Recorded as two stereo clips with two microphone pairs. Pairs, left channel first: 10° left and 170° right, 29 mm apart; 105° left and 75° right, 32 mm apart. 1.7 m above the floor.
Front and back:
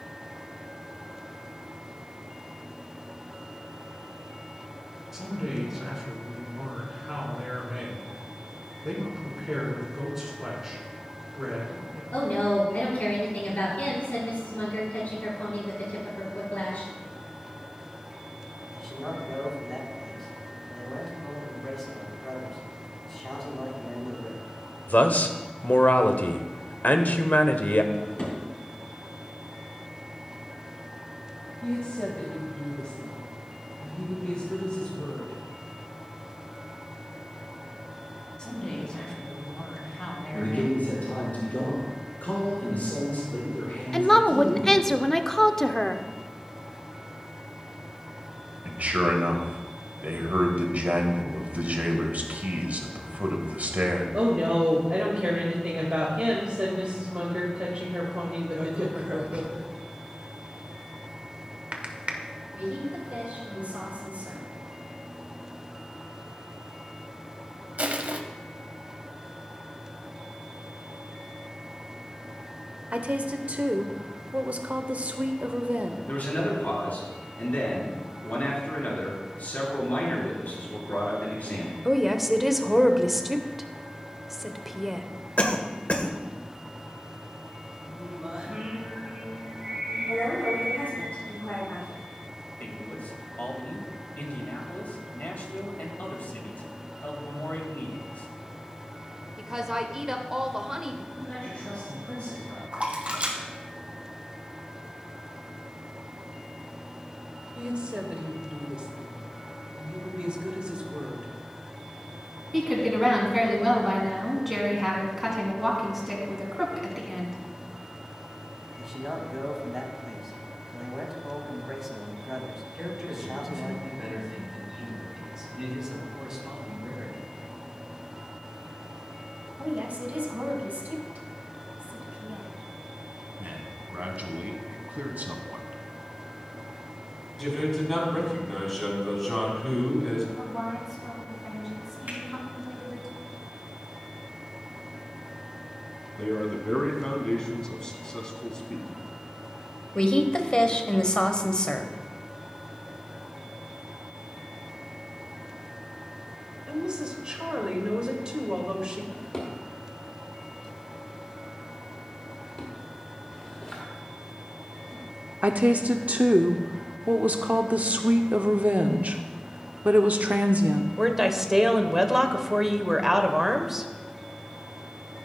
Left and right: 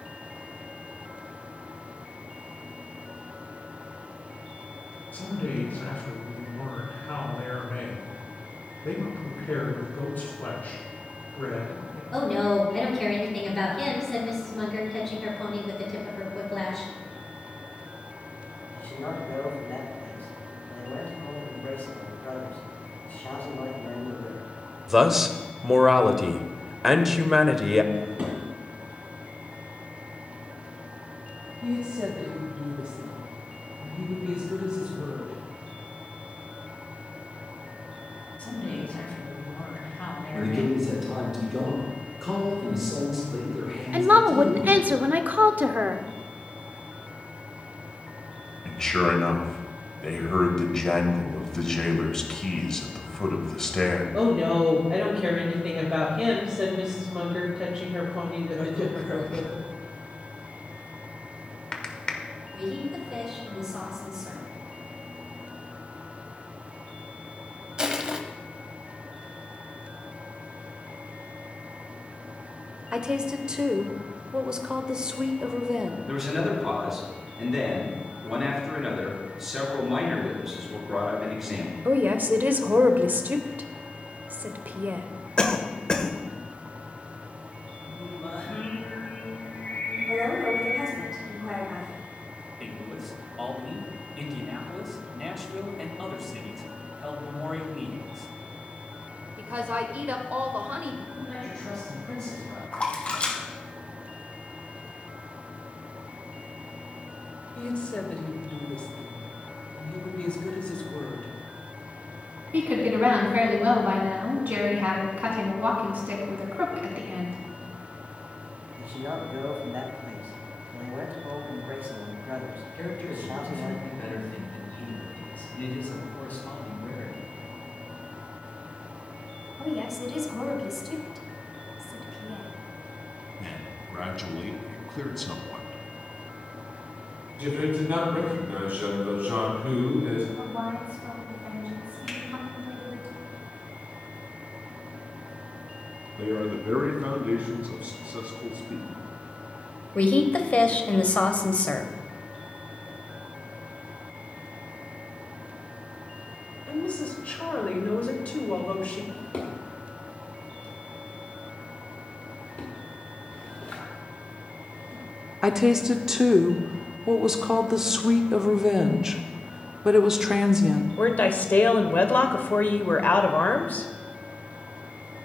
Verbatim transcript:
Some days after we learned how they are made, they were prepared with goat's flesh, bread. Oh no, I don't care anything about him, said Missus Munger, touching her pony with the tip of her whiplash. She not go from that place. They went home embracing their brothers, shouting like men in the river. Thus, morality and humanity. He had said that he would do this thing, and he would be as good as his word. Some days after we learned how they When the games had time to be gone, Carl and his sons laid their hands. And Mama wouldn't answer when I called to her. And sure enough, they heard the jangle of the jailer's keys at the foot of the stair. Oh no, I don't care anything about him, said Missus Munger, touching her pony with the tip of her whip. We heaped the fish and the sauce and served. I tasted too what was called the sweet of revenge. There was another pause, and then, one after another, several minor witnesses were brought up and examined. Oh yes, it is horribly stupid, said Pierre. Alone or with a peasant? Inquired Martha. Saint Louis, Albany, Indianapolis, Nashville, and other cities held memorial meetings. Because I eat up all the honey. Not your trust in princes, brother. He had said that he would do this thing, and he would be as good as his word. He could get around fairly well by now, Jerry having cutting a walking stick with a crook at the end. They should not go from that place, so they went home embracing their brothers. Character is not a better thing than either of these, and it is of corresponding rarity. Oh yes, it is horribly stupid, said Pierre. And gradually it cleared somewhat. If it did not recognize Jean Valjean, who is a wise from the vengeance he contemplated. They are the very foundations of successful speaking. We heat the fish in the sauce and serve. And Missus Charlie knows it too, although she... I tasted too what was called the sweet of revenge, but it was transient. Weren't I stale in wedlock before ye were out of arms?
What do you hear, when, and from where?
5.1 s a man speaking: 115° left, 4 m
12.1 s a woman speaking: 25° left, 5 m
18.7 s a man speaking: 95° left, 3.5 m
24.9 s a man speaking: 5° left, 0.9 m
27.9 s a drawer: 35° right, 4.5 m
31.6 s a woman speaking: 35° right, 1.7 m
38.4 s a man speaking: 70° left, 3 m
40.3 s a man speaking: 5° left, 5 m
43.9 s a woman speaking: 65° right, 0.6 m
48.6 s a man speaking: 175° left, 1.6 m
54.1 s a woman speaking: 140° right, 1.8 m
58.5 s a crack: 155° left, 1.1 m
62.5 s a woman speaking: 150° right, 4.5 m
67.8 s crushing: 140° right, 0.9 m
72.9 s a woman speaking: 140° right, 0.8 m
76.1 s a man speaking: 5° left, 4 m
81.8 s a woman speaking: 85° right, 0.9 m
85.4 s a cough: 45° left, 1.4 m
87.9 s singing: 135° left, 3 m
90.1 s a woman speaking: straight ahead, 4.5 m
92.6 s a man speaking: 15° left, 2.0 m
99.4 s a woman speaking: 100° right, 0.7 m
101.1 s a man speaking: 60° left, 5 m
102.7 s a splash: 150° left, 1.7 m
107.5 s a woman speaking: 145° left, 1.7 m
112.5 s a woman speaking: 85° right, 3 m
118.8 s a man speaking: 90° right, 2 m
122.8 s a man speaking: 120° left, 3 m
129.6 s a woman speaking: 165° right, 1.7 m
133.4 s a man speaking: 170° right, 1.4 m
137.4 s a man speaking: 75° right, 4 m
140.3 s a woman speaking: 85° right, 3 m
142.1 s a finger snap: 175° right, 4.5 m
146.2 s a man speaking: 50° right, 2 m
149.9 s a woman speaking: 65° left, 1.1 m
156.7 s a woman speaking: 135° left, 1.9 m
159.1 s a drawer: 70° left, 2.5 m
165.4 s a woman speaking: 150° right, 0.5 m
171.0 s a woman speaking: 115° left, 1.0 m